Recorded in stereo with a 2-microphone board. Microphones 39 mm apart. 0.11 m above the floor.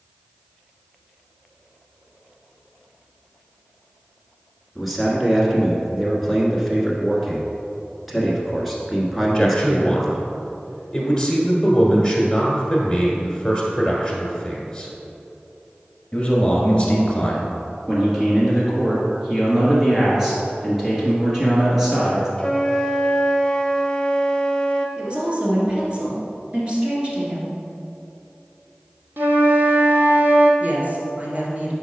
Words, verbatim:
It was Saturday afternoon, and they were playing their favorite war game. Teddy, of course, being prime Gesture investigator. one. It would seem that the woman should not have been made in the first production of things. It was a long and steep climb. When he came into the court, he unloaded the ass, and taking Morgiana aside, It was also in pencil, and it was strange to him. Yes, I have made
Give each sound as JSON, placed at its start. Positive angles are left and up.
{"t": 4.8, "sound": "a man speaking", "side_deg": 0, "distance_m": 1.3}
{"t": 9.2, "sound": "a man speaking", "side_deg": 15, "distance_m": 1.2}
{"t": 16.1, "sound": "a man speaking", "side_deg": 30, "distance_m": 1.3}
{"t": 17.9, "sound": "a man speaking", "side_deg": -10, "distance_m": 1.6}
{"t": 22.4, "sound": "a flute", "side_deg": 25, "distance_m": 0.7}
{"t": 25.0, "sound": "a woman speaking", "side_deg": -25, "distance_m": 1.9}
{"t": 29.2, "sound": "a flute", "side_deg": -60, "distance_m": 0.8}
{"t": 30.6, "sound": "a woman speaking", "side_deg": -40, "distance_m": 1.7}